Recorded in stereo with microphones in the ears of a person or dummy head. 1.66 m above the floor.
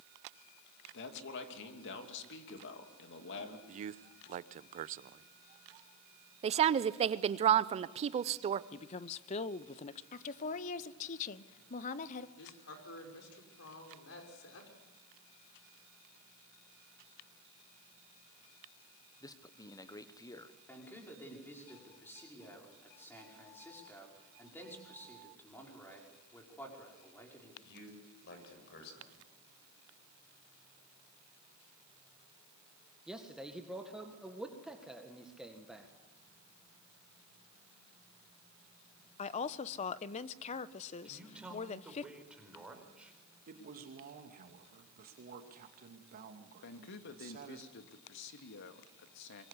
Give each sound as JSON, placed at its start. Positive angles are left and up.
{"t": 0.9, "sound": "a man speaking", "side_deg": 65, "distance_m": 3.0}
{"t": 3.7, "sound": "a man speaking", "side_deg": -45, "distance_m": 0.6}
{"t": 6.4, "sound": "a woman speaking", "side_deg": -35, "distance_m": 0.5}
{"t": 8.7, "sound": "a woman speaking", "side_deg": 35, "distance_m": 1.0}
{"t": 10.1, "sound": "a woman speaking", "side_deg": 40, "distance_m": 1.0}
{"t": 12.4, "sound": "a woman speaking", "side_deg": 90, "distance_m": 5.5}
{"t": 19.2, "sound": "a man speaking", "side_deg": 20, "distance_m": 1.3}
{"t": 20.7, "sound": "a man speaking", "side_deg": 15, "distance_m": 5.0}
{"t": 27.6, "sound": "a man speaking", "side_deg": 60, "distance_m": 8.0}
{"t": 33.1, "sound": "a man speaking", "side_deg": -5, "distance_m": 1.8}
{"t": 39.2, "sound": "a woman speaking", "side_deg": 40, "distance_m": 0.9}
{"t": 41.0, "sound": "a man speaking", "side_deg": -5, "distance_m": 4.5}
{"t": 43.5, "sound": "a man speaking", "side_deg": -45, "distance_m": 2.5}
{"t": 46.6, "sound": "a man speaking", "side_deg": 65, "distance_m": 2.0}